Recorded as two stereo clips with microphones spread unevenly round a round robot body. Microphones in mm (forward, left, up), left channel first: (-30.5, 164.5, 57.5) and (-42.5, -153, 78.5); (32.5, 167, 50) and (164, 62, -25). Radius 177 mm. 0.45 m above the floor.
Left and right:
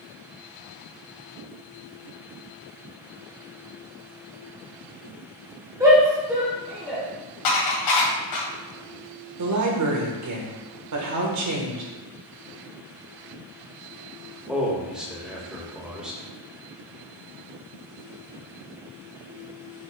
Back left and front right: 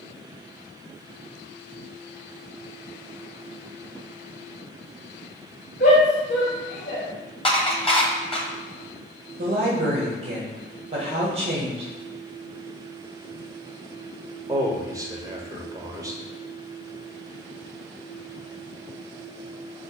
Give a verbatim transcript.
The library again, but how changed. Oh, he said after a pause.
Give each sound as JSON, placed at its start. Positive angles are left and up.
{"t": 5.8, "sound": "a shout", "azimuth_deg": -170, "distance_m": 1.5}
{"t": 7.5, "sound": "dishes clattering", "azimuth_deg": 75, "distance_m": 1.7}
{"t": 9.4, "sound": "a woman speaking", "azimuth_deg": -65, "distance_m": 1.5}
{"t": 14.5, "sound": "a man speaking", "azimuth_deg": 0, "distance_m": 1.5}